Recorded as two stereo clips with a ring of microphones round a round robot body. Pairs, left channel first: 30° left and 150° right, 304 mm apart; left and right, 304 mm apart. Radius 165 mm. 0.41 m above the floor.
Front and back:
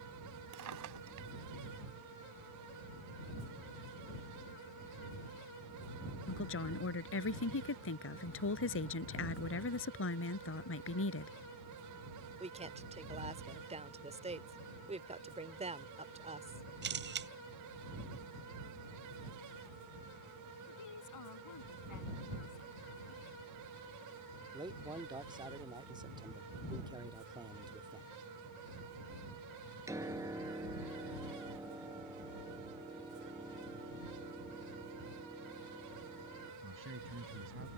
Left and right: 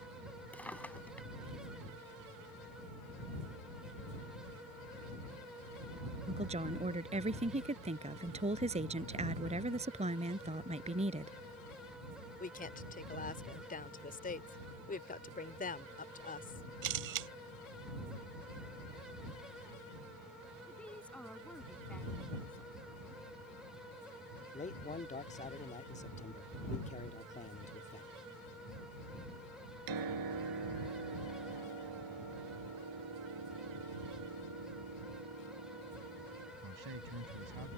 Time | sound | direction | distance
0.5 | a drawer | 175° left | ?
6.3 | a woman speaking | 20° right | ?
12.4 | a woman speaking | 145° left | ?
16.8 | a camera shutter | 95° right | ?
20.7 | a woman speaking | 5° left | ?
24.5 | a man speaking | 140° left | ?
29.9 | a piano | 70° right | ?
36.6 | a man speaking | 100° right | ?